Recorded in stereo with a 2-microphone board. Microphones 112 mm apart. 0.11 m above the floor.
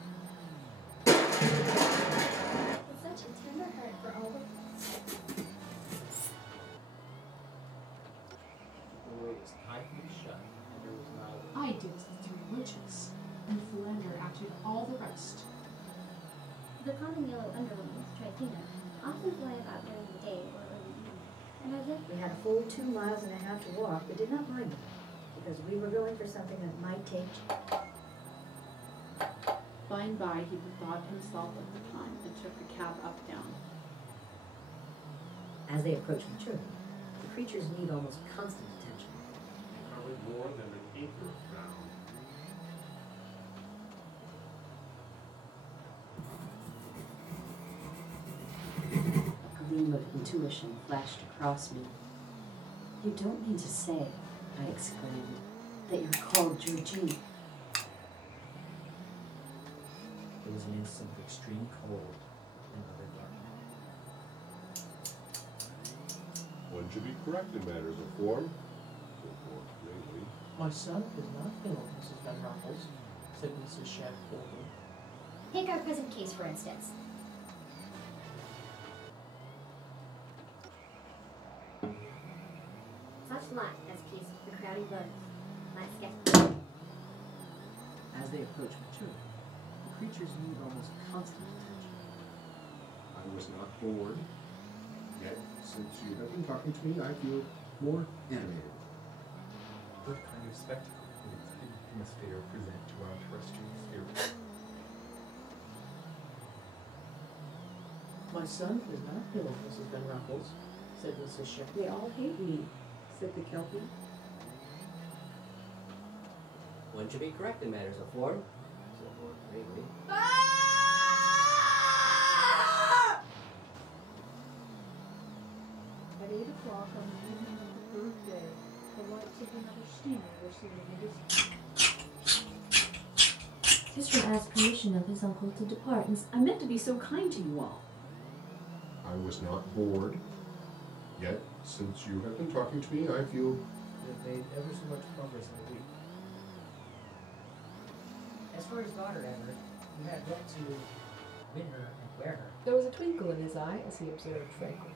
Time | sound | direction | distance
1.1 | crushing | 30° left (ahead or behind) | 0.5 m
2.9 | a woman speaking | 30° right (ahead or behind) | 2 m
4.5 | tape being pulled | 30° right (ahead or behind) | 0.9 m
6.1 | cutlery clinking | 45° right (ahead or behind) | 1.5 m
8.9 | a man speaking | 25° right (ahead or behind) | 2 m
11.5 | a woman speaking | 40° left (ahead or behind) | 1.7 m
16.8 | a woman speaking | 10° right (ahead or behind) | 1.1 m
22.1 | a woman speaking | 20° right (ahead or behind) | 1.7 m
27.5 | an alarm clock | 50° right (ahead or behind) | 1.7 m
29.9 | a woman speaking | 10° left (ahead or behind) | 1.2 m
35.7 | a man speaking | 20° left (ahead or behind) | 1.2 m
39.7 | a man speaking | 20° left (ahead or behind) | 1.8 m
46.2 | writing | 30° left (ahead or behind) | 1.9 m
49.4 | a woman speaking | 5° right (ahead or behind) | 1.5 m
56.1 | a camera shutter | centre (ahead or behind) | 0.6 m
60.4 | a man speaking | 25° right (ahead or behind) | 1.7 m
64.8 | scissors | 10° left (ahead or behind) | 1.5 m
66.7 | a man speaking | 30° right (ahead or behind) | 1.9 m
70.6 | a woman speaking | 35° right (ahead or behind) | 2.0 m
75.5 | a woman speaking | 50° right (ahead or behind) | 2.5 m
81.8 | a guitar | 50° left (ahead or behind) | 0.6 m
83.2 | a woman speaking | 20° left (ahead or behind) | 1.4 m
86.3 | a door slam | 5° right (ahead or behind) | 0.8 m
88.1 | a man speaking | 35° right (ahead or behind) | 1.5 m
93.1 | a man speaking | 30° left (ahead or behind) | 1.2 m
100.0 | a man speaking | 15° right (ahead or behind) | 2 m
104.1 | a gasp | 30° right (ahead or behind) | 2.5 m
108.3 | a woman speaking | 30° right (ahead or behind) | 1.2 m
111.7 | a woman speaking | 15° right (ahead or behind) | 1.4 m
116.9 | a man speaking | 25° right (ahead or behind) | 1.4 m
120.1 | a shout | 30° right (ahead or behind) | 2.5 m
126.2 | a woman speaking | 45° right (ahead or behind) | 2 m
131.3 | chewing | 40° right (ahead or behind) | 1.9 m
133.9 | a woman speaking | 15° left (ahead or behind) | 1.3 m
136.3 | a woman speaking | 15° left (ahead or behind) | 1.5 m
139.0 | a man speaking | 10° right (ahead or behind) | 1.9 m
144.0 | a man speaking | 20° left (ahead or behind) | 1.3 m
148.5 | a man speaking | 30° left (ahead or behind) | 1.8 m
152.7 | a woman speaking | 45° right (ahead or behind) | 1.5 m